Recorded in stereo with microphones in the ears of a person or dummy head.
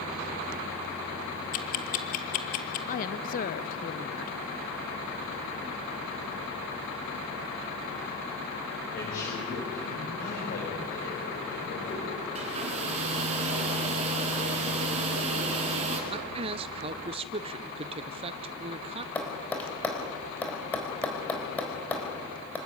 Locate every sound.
1.5 s ticking: 40° left (ahead or behind), 1.0 m
2.9 s a woman speaking: 35° left (ahead or behind), 0.6 m
8.9 s a man speaking: 50° left (ahead or behind), 5 m
12.3 s a hair dryer: 40° right (ahead or behind), 4 m
16.1 s a man speaking: 30° right (ahead or behind), 0.5 m
19.1 s tapping: 10° left (ahead or behind), 3.5 m